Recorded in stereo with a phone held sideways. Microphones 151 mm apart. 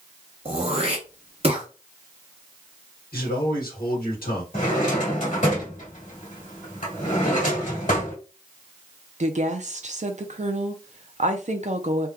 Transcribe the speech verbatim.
You should always hold your tongue. "Dear guest," said the colonel, "I think I'll go up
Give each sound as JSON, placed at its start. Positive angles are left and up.
{"t": 0.5, "sound": "throat clearing", "side_deg": -40, "distance_m": 1.1}
{"t": 3.1, "sound": "a man speaking", "side_deg": 80, "distance_m": 1.7}
{"t": 4.5, "sound": "a drawer", "side_deg": 55, "distance_m": 1.9}
{"t": 9.2, "sound": "a woman speaking", "side_deg": -50, "distance_m": 0.7}